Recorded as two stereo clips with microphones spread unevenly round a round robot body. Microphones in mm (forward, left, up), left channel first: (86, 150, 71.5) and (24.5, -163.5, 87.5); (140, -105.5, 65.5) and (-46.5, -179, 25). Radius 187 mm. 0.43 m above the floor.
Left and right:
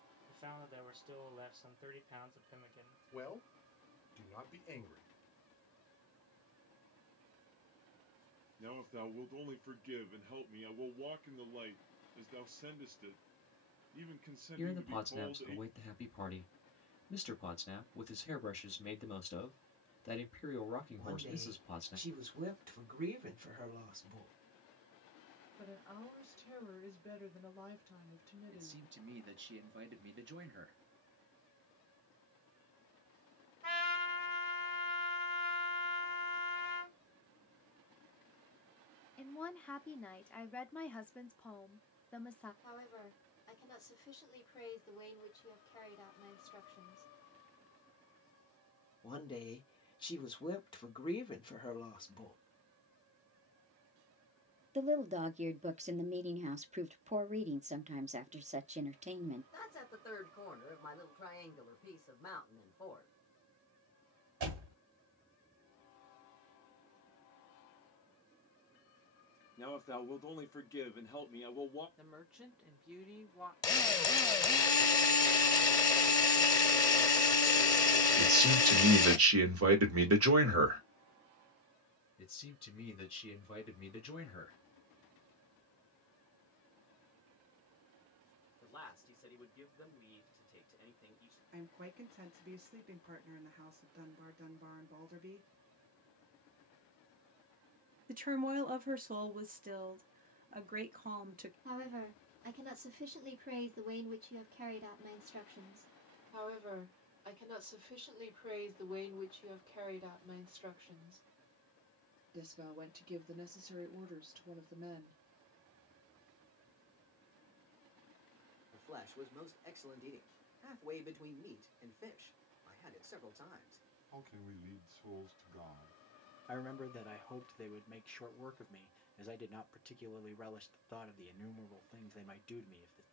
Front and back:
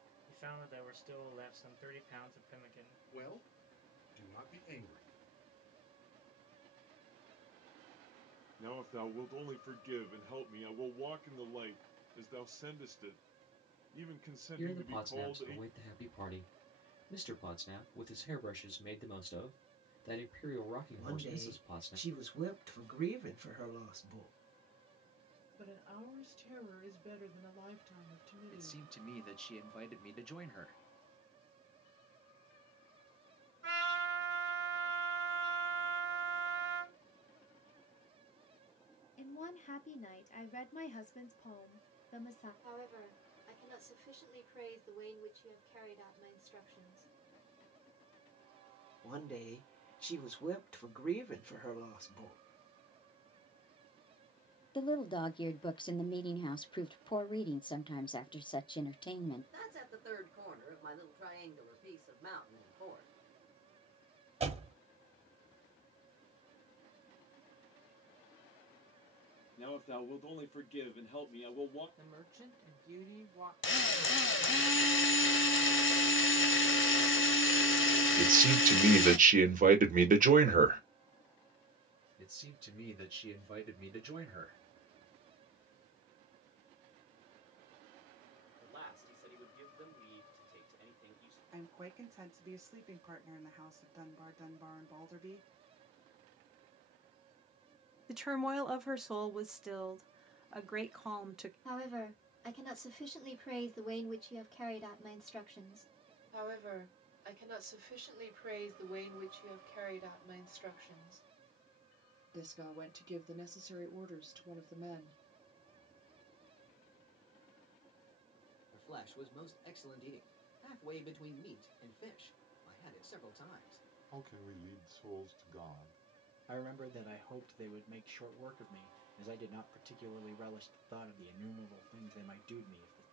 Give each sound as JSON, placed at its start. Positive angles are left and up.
{"t": 0.3, "sound": "a man speaking", "azimuth_deg": -175, "distance_m": 1.2}
{"t": 3.1, "sound": "a man speaking", "azimuth_deg": 5, "distance_m": 1.2}
{"t": 8.6, "sound": "a man speaking", "azimuth_deg": -135, "distance_m": 0.8}
{"t": 14.6, "sound": "a man speaking", "azimuth_deg": 80, "distance_m": 1.2}
{"t": 21.0, "sound": "a woman speaking", "azimuth_deg": -165, "distance_m": 2.5}
{"t": 25.6, "sound": "a woman speaking", "azimuth_deg": 155, "distance_m": 1.8}
{"t": 28.5, "sound": "a man speaking", "azimuth_deg": -80, "distance_m": 0.8}
{"t": 33.6, "sound": "a trumpet", "azimuth_deg": -165, "distance_m": 2.5}
{"t": 39.2, "sound": "a woman speaking", "azimuth_deg": 5, "distance_m": 0.7}
{"t": 42.6, "sound": "a woman speaking", "azimuth_deg": 150, "distance_m": 1.6}
{"t": 49.0, "sound": "a woman speaking", "azimuth_deg": 125, "distance_m": 1.3}
{"t": 54.8, "sound": "a woman speaking", "azimuth_deg": -45, "distance_m": 0.8}
{"t": 59.5, "sound": "a woman speaking", "azimuth_deg": 155, "distance_m": 1.9}
{"t": 64.4, "sound": "a door slam", "azimuth_deg": -100, "distance_m": 1.4}
{"t": 69.6, "sound": "a man speaking", "azimuth_deg": 25, "distance_m": 0.8}
{"t": 72.0, "sound": "a woman speaking", "azimuth_deg": 170, "distance_m": 1.0}
{"t": 73.6, "sound": "a drill", "azimuth_deg": 5, "distance_m": 0.9}
{"t": 78.2, "sound": "a man speaking", "azimuth_deg": -135, "distance_m": 1.3}
{"t": 82.2, "sound": "a man speaking", "azimuth_deg": 150, "distance_m": 1.9}
{"t": 88.6, "sound": "a man speaking", "azimuth_deg": 155, "distance_m": 2.0}
{"t": 91.5, "sound": "a woman speaking", "azimuth_deg": -125, "distance_m": 1.4}
{"t": 98.1, "sound": "a woman speaking", "azimuth_deg": -105, "distance_m": 0.9}
{"t": 101.7, "sound": "a woman speaking", "azimuth_deg": -90, "distance_m": 1.3}
{"t": 106.3, "sound": "a woman speaking", "azimuth_deg": -175, "distance_m": 2.5}
{"t": 112.3, "sound": "a woman speaking", "azimuth_deg": -140, "distance_m": 1.5}
{"t": 118.7, "sound": "a man speaking", "azimuth_deg": -25, "distance_m": 1.2}
{"t": 124.1, "sound": "a man speaking", "azimuth_deg": -100, "distance_m": 1.6}
{"t": 126.5, "sound": "a man speaking", "azimuth_deg": 160, "distance_m": 0.9}